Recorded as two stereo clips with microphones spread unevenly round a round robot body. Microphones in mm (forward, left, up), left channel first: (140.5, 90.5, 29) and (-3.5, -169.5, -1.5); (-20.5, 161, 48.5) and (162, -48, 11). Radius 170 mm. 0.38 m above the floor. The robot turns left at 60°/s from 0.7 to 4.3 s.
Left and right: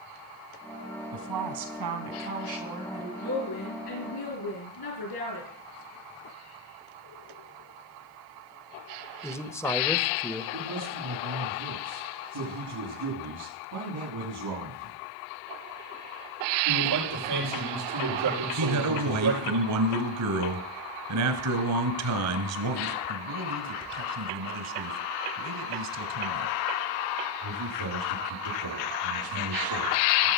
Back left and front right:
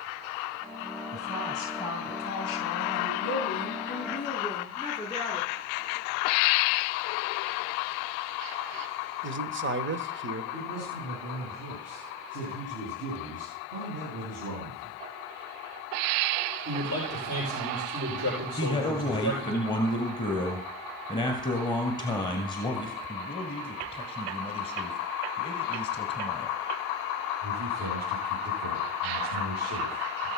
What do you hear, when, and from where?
1.1 s a woman speaking: 120° right, 2.5 m; by 3.1 s 120° left, 2.5 m
3.2 s a woman speaking: 115° left, 5.5 m; by 5.5 s 50° left, 5.5 m
9.2 s a man speaking: 25° right, 1.2 m
10.5 s a man speaking: 100° right, 4 m
16.6 s a man speaking: 95° right, 9.5 m
18.6 s a man speaking: 150° right, 2 m
23.1 s a man speaking: 150° right, 1.9 m
27.4 s a man speaking: 100° right, 7 m